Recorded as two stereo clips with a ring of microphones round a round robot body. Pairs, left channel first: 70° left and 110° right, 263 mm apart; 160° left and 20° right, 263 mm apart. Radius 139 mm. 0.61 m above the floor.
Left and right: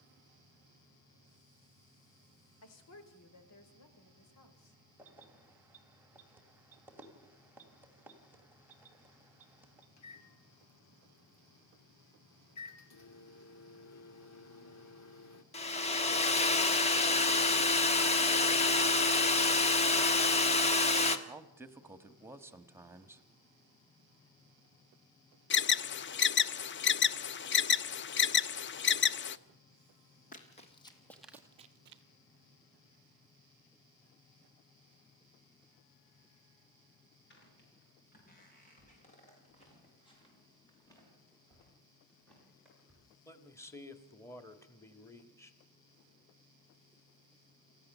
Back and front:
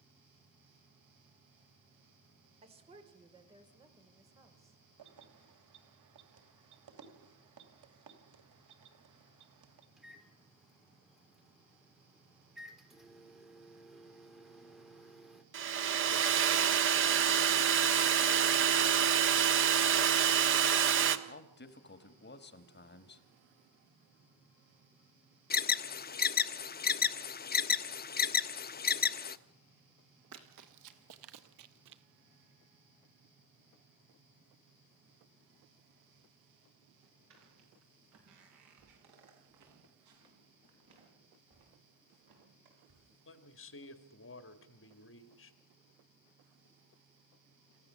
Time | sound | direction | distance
2.6 | a woman speaking | 45° left | 2.5 m
5.0 | keys jangling | 30° right | 2.5 m
10.0 | a microwave | 65° left | 1.9 m
15.5 | a hair dryer | 5° left | 1.4 m
21.3 | a man speaking | 170° left | 1.4 m
25.5 | an alarm | 105° left | 0.7 m
30.3 | running footsteps | 5° left | 2 m
37.3 | footsteps | 15° left | 7.5 m
43.2 | a man speaking | 145° left | 1.8 m